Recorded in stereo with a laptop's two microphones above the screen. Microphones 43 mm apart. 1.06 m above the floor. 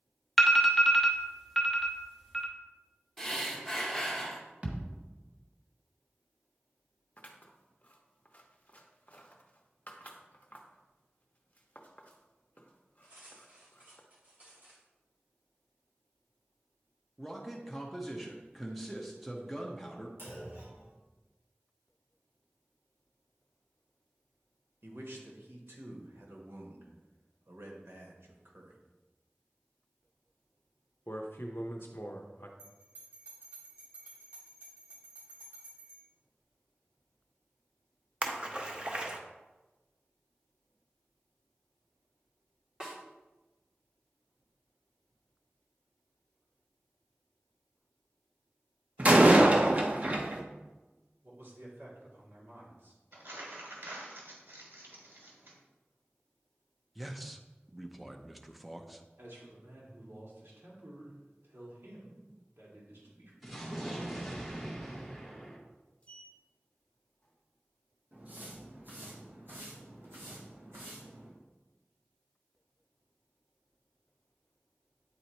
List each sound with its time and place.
0.4 s an alarm: 10° left (ahead or behind), 0.9 m
3.2 s breathing: 10° left (ahead or behind), 1.4 m
4.6 s a thud: 35° right (ahead or behind), 1.0 m
7.2 s scissors: 35° left (ahead or behind), 0.6 m
13.0 s cutlery clinking: 40° right (ahead or behind), 2.5 m
17.2 s a man speaking: centre (ahead or behind), 0.8 m
20.2 s a clunk: 60° right (ahead or behind), 3.5 m
24.8 s a man speaking: 75° right (ahead or behind), 1.2 m
31.1 s a man speaking: 70° left (ahead or behind), 0.5 m
32.6 s a bell: 55° right (ahead or behind), 2.5 m
38.2 s a splash: 30° right (ahead or behind), 0.6 m
42.8 s a snare drum: 15° right (ahead or behind), 3 m
49.0 s a door slam: 35° right (ahead or behind), 0.8 m
51.2 s a man speaking: 60° right (ahead or behind), 2.5 m
53.1 s crumpling: 65° right (ahead or behind), 1.5 m
57.0 s a man speaking: centre (ahead or behind), 0.7 m
59.2 s a man speaking: 60° right (ahead or behind), 2.5 m
63.4 s an explosion: centre (ahead or behind), 2 m
66.0 s a sliding door: 30° left (ahead or behind), 1.1 m
68.1 s footsteps: 40° right (ahead or behind), 2.5 m; by 71.3 s 70° right (ahead or behind), 4 m